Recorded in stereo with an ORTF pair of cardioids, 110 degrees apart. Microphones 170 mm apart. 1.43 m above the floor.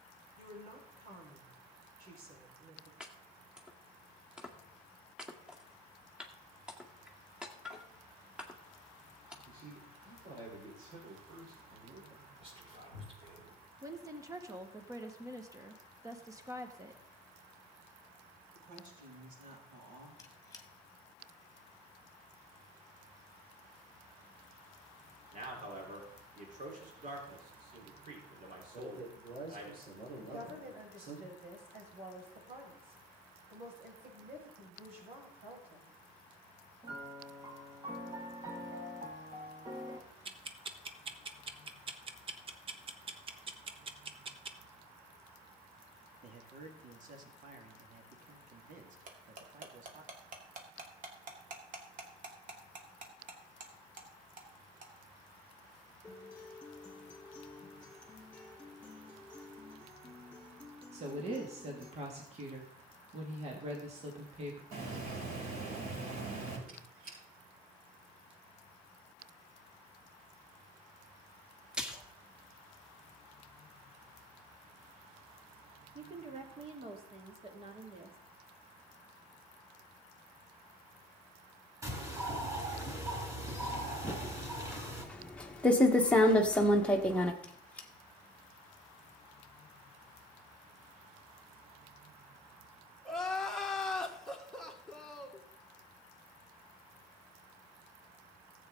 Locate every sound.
0.4 s a woman speaking: 60° right, 5 m
3.0 s chopping: 5° right, 2 m
9.5 s a man speaking: 60° right, 4 m
12.4 s whispering: 45° right, 5.5 m
13.8 s a woman speaking: 20° right, 1.7 m
18.5 s a woman speaking: 65° right, 7.5 m
20.2 s a squeak: 20° left, 1.8 m
25.3 s a man speaking: 50° right, 4.5 m
28.7 s a man speaking: 70° right, 4.5 m
30.2 s a woman speaking: 70° right, 6 m
36.8 s a piano: 25° right, 2.5 m
40.2 s ticking: 35° right, 1.2 m
46.2 s a man speaking: 55° right, 2 m
49.1 s cutlery clinking: 55° right, 2.5 m
56.0 s a guitar: 10° left, 3.5 m
60.9 s a woman speaking: 40° right, 2.5 m
64.7 s a hiss: 65° right, 7.5 m
66.7 s a squeak: 65° right, 7 m
71.7 s a splash: 5° right, 1.6 m
76.0 s a woman speaking: 35° right, 2.5 m
81.8 s a bird: 20° right, 4.5 m
84.0 s typing on a keyboard: 5° left, 1.4 m
87.4 s a squeak: 10° left, 1.6 m
93.0 s crying: 5° left, 1.7 m